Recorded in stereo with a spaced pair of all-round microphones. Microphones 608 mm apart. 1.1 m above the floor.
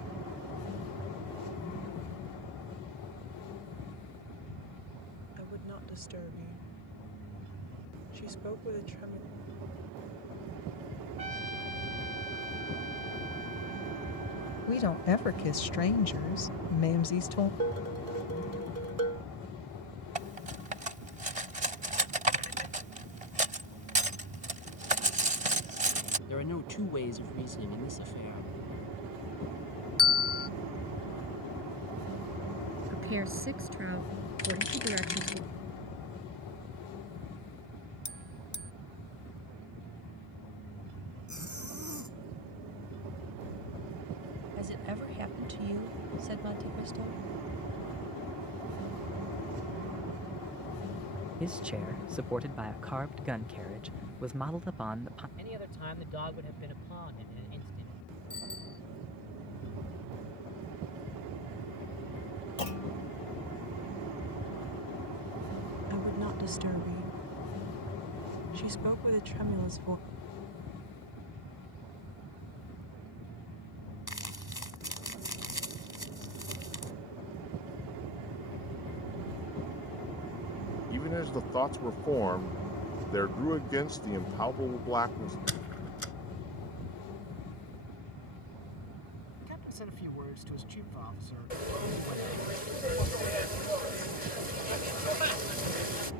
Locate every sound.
5.4 s a woman speaking: 70° right (ahead or behind)
11.2 s a trumpet: 70° right (ahead or behind)
14.7 s a woman speaking: 70° left (ahead or behind)
17.6 s dishes clattering: 70° right (ahead or behind)
20.1 s cutlery clinking: 65° right (ahead or behind)
26.3 s a woman speaking: 30° left (ahead or behind)
30.0 s a bell: 15° left (ahead or behind)
32.9 s a woman speaking: 20° right (ahead or behind)
34.4 s a rattle: 45° left (ahead or behind)
38.0 s a bell: 50° left (ahead or behind)
41.3 s a zipper: 30° right (ahead or behind)
44.6 s a woman speaking: 65° right (ahead or behind)
51.4 s a man speaking: centre (ahead or behind)
55.4 s a man speaking: 70° left (ahead or behind)
58.3 s a bicycle bell: 65° left (ahead or behind)
62.6 s a clunk: 60° left (ahead or behind)
65.9 s a woman speaking: 40° right (ahead or behind)
74.1 s crumpling: 30° left (ahead or behind)
80.9 s a man speaking: 5° left (ahead or behind)
85.5 s a squeak: 55° left (ahead or behind)
89.4 s a man speaking: 80° left
91.5 s frying: 75° left (ahead or behind)